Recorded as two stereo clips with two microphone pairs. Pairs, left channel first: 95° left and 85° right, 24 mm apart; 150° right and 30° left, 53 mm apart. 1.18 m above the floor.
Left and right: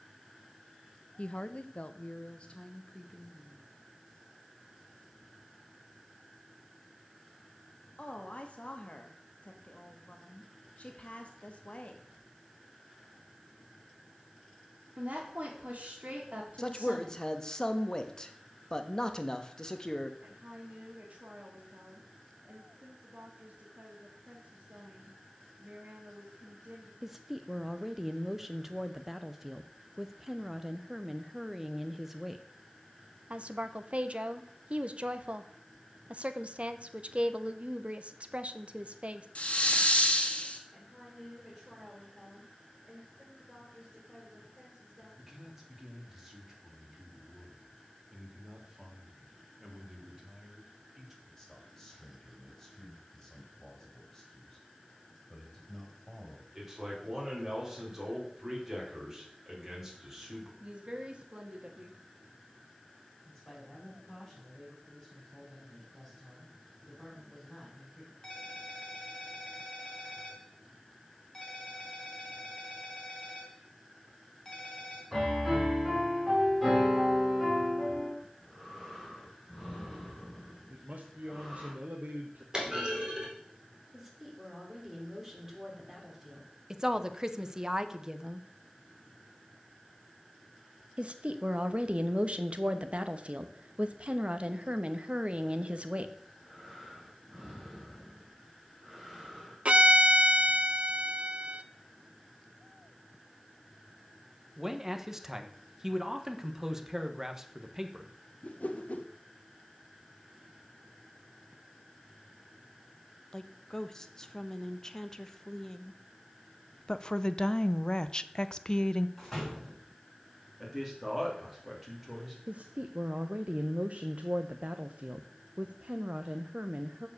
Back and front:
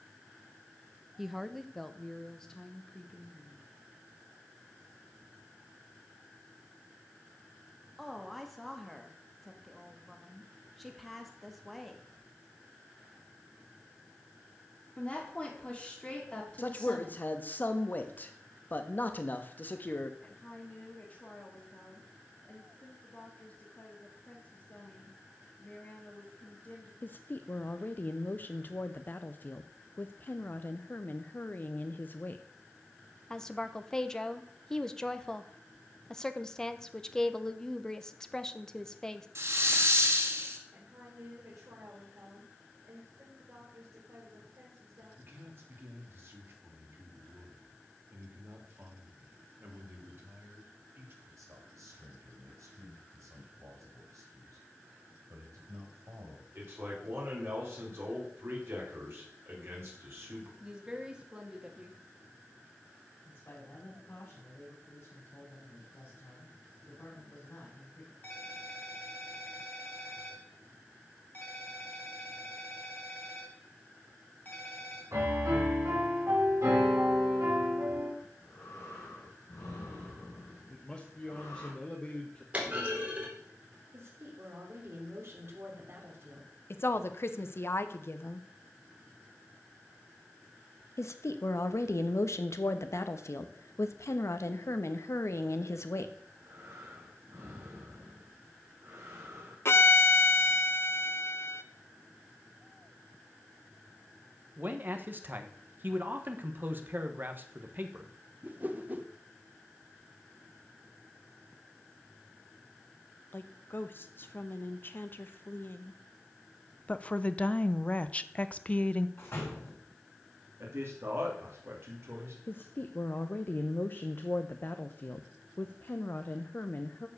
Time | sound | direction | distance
1.2 | a woman speaking | 110° left | 0.6 m
8.0 | a woman speaking | 120° left | 1.9 m
15.0 | a woman speaking | 80° right | 2 m
16.6 | a man speaking | 155° left | 1.2 m
20.2 | a woman speaking | 90° right | 2 m
27.0 | a woman speaking | 155° right | 0.6 m
33.3 | a woman speaking | 70° right | 0.8 m
39.4 | a hiss | 60° left | 1.8 m
40.7 | a woman speaking | 10° left | 4.5 m
45.2 | a man speaking | 10° right | 3 m
51.2 | a man speaking | 20° left | 5 m
56.5 | a man speaking | 5° right | 4 m
60.6 | a woman speaking | 40° right | 2 m
63.2 | a man speaking | 170° left | 6 m
68.2 | a ringtone | 160° left | 3.5 m
75.1 | a piano | 10° left | 5 m
78.2 | breathing | straight behind | 5 m
80.7 | a man speaking | 75° right | 1.3 m
82.5 | a clunk | 25° right | 4 m
83.9 | a woman speaking | 5° right | 3 m
86.7 | a woman speaking | 145° right | 0.8 m
91.0 | a woman speaking | 125° right | 1.0 m
96.2 | breathing | straight ahead | 5 m
99.7 | a violin | 120° right | 0.5 m
104.6 | a man speaking | 15° right | 1.1 m
108.4 | a whoosh | 85° left | 0.9 m
113.3 | a woman speaking | 160° left | 0.9 m
116.9 | a woman speaking | 145° left | 0.6 m
119.2 | a door slam | 170° left | 4.5 m
120.6 | a man speaking | 5° right | 3 m
122.5 | a woman speaking | 105° right | 0.6 m